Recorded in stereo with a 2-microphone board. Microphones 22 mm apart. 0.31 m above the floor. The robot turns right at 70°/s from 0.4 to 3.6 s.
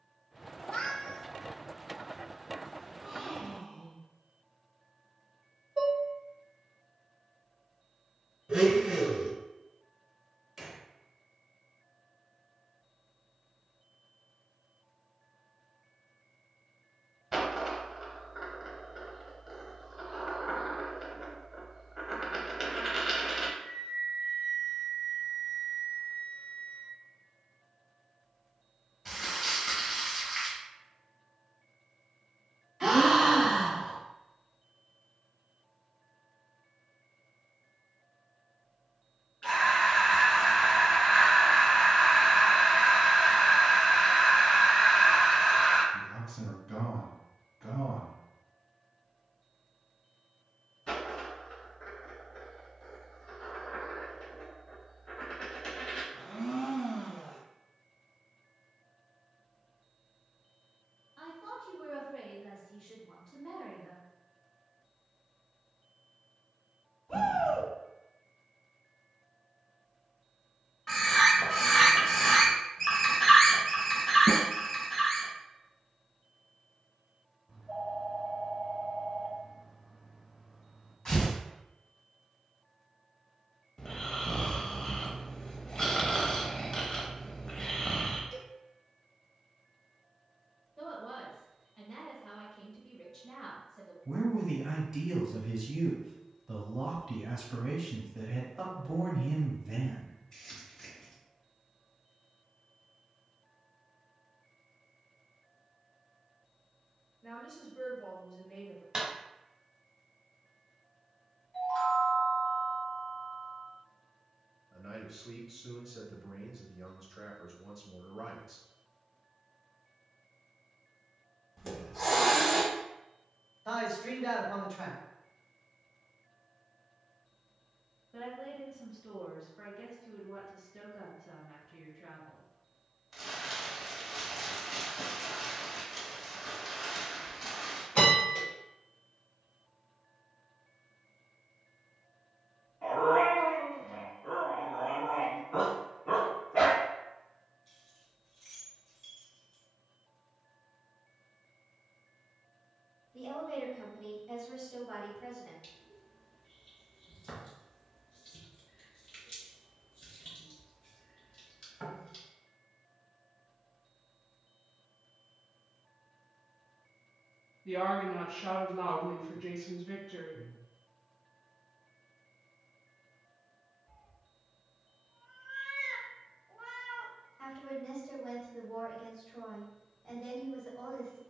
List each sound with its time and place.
0.6 s a cat meowing: 70° left, 0.6 m; by 1.2 s 115° left, 0.6 m
2.9 s a gasp: 35° right, 0.8 m; by 4.1 s 15° left, 0.8 m
5.8 s dishes clattering: 25° right (ahead or behind), 0.6 m
8.5 s a blender: 40° right (ahead or behind), 1.2 m
10.6 s a gunshot: 20° right (ahead or behind), 0.7 m
17.3 s a dropped coin: 5° right (ahead or behind), 0.7 m
23.6 s a flute: 85° left, 1.2 m
29.1 s crumpling: 10° left (ahead or behind), 1.2 m
32.8 s a gasp: 15° right (ahead or behind), 0.7 m
39.4 s breathing: 55° left (ahead or behind), 2.0 m
45.9 s a man speaking: 5° right (ahead or behind), 1.3 m
50.9 s a dropped coin: 40° left (ahead or behind), 1.7 m
56.1 s a blender: 20° left (ahead or behind), 1.2 m
61.2 s a woman speaking: 30° left (ahead or behind), 1.6 m
67.1 s a shout: 50° left (ahead or behind), 1.4 m
70.9 s a bird: 25° left (ahead or behind), 1.0 m
74.3 s a snare drum: 15° left (ahead or behind), 1.8 m
77.5 s a phone ringing: 10° right (ahead or behind), 0.6 m
81.0 s tearing paper: 35° left (ahead or behind), 1.6 m
83.8 s snoring: 35° left (ahead or behind), 0.5 m
88.3 s a cowbell: 15° left (ahead or behind), 1.2 m
90.8 s a woman speaking: 15° left (ahead or behind), 1.3 m
94.0 s a man speaking: 20° right (ahead or behind), 1.2 m
100.3 s crumpling: 35° left (ahead or behind), 1.7 m
107.2 s a woman speaking: 25° left (ahead or behind), 1.6 m
108.9 s a clap: 35° right (ahead or behind), 0.9 m
111.5 s a chime: 45° left (ahead or behind), 1.0 m
114.7 s a man speaking: centre (ahead or behind), 1.1 m
121.6 s a hiss: 10° left (ahead or behind), 0.8 m
123.7 s a man speaking: 20° left (ahead or behind), 1.5 m
128.1 s a woman speaking: 5° right (ahead or behind), 1.4 m
133.1 s crumpling: 5° left (ahead or behind), 1.2 m
137.9 s a bell: 65° left (ahead or behind), 1.5 m
142.8 s a dog barking: 65° left (ahead or behind), 1.4 m
147.7 s keys jangling: 15° left (ahead or behind), 1.4 m
153.1 s a woman speaking: 15° right (ahead or behind), 1.1 m
155.6 s crushing: 60° left (ahead or behind), 1.7 m
161.8 s knocking: 30° right (ahead or behind), 1.0 m
167.7 s a woman speaking: 5° right (ahead or behind), 1.1 m
173.9 s a cat meowing: 30° right (ahead or behind), 0.6 m
177.4 s a woman speaking: 40° left (ahead or behind), 1.7 m